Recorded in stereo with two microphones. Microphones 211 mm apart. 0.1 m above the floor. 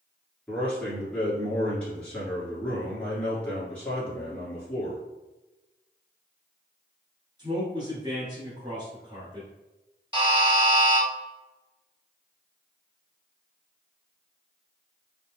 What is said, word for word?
Thrusting the bed more into the center of the room, I knelt down beside the man on the floor. Smoke was advancing across the carpet.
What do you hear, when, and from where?
0.5 s a man speaking: 5° left (ahead or behind), 1.2 m
7.4 s a man speaking: 25° right (ahead or behind), 1.3 m
10.1 s a buzzer: 25° right (ahead or behind), 1.0 m